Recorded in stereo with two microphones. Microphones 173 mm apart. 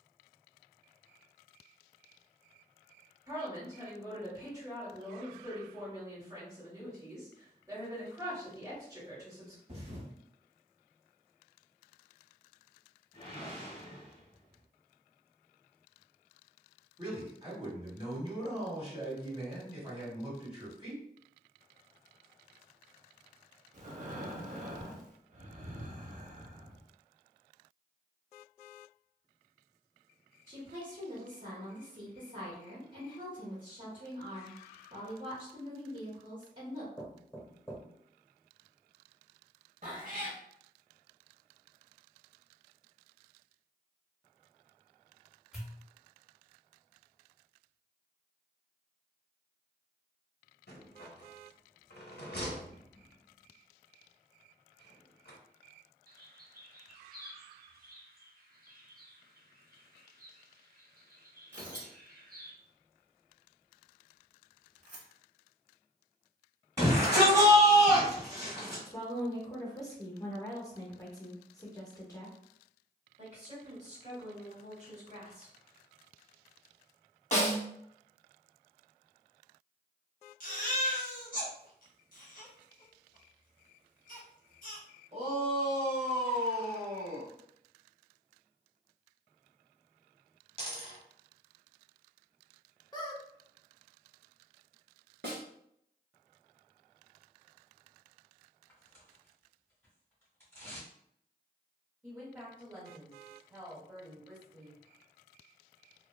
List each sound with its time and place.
3.3 s a woman speaking: 20° right (ahead or behind), 1.6 m
9.7 s a thud: 40° right (ahead or behind), 1.0 m
13.1 s a whoosh: 30° left (ahead or behind), 0.7 m
17.0 s a man speaking: 25° right (ahead or behind), 1.9 m
23.7 s breathing: 45° right (ahead or behind), 0.5 m
30.5 s a woman speaking: 30° right (ahead or behind), 1.6 m
37.0 s knocking: 15° left (ahead or behind), 1.0 m
39.8 s a cat meowing: 50° right (ahead or behind), 0.8 m
45.5 s a pop: centre (ahead or behind), 0.9 m
50.7 s a rattle: 70° left (ahead or behind), 0.6 m
56.1 s a bird: 60° right (ahead or behind), 0.8 m
61.5 s tearing paper: 45° right (ahead or behind), 0.9 m
66.8 s a shout: 25° right (ahead or behind), 1.5 m
68.8 s a woman speaking: 20° left (ahead or behind), 0.8 m
73.2 s a woman speaking: 40° right (ahead or behind), 1.6 m
77.3 s a snare drum: 45° left (ahead or behind), 0.7 m
80.4 s a baby crying: 55° left (ahead or behind), 0.7 m
85.1 s a shout: 35° right (ahead or behind), 1.2 m
90.6 s a dropped coin: 35° right (ahead or behind), 0.7 m
92.9 s a squeak: 25° left (ahead or behind), 0.6 m
95.2 s a snare drum: 75° right (ahead or behind), 0.9 m
98.7 s tearing paper: 15° left (ahead or behind), 1.7 m
102.0 s a woman speaking: 20° right (ahead or behind), 1.3 m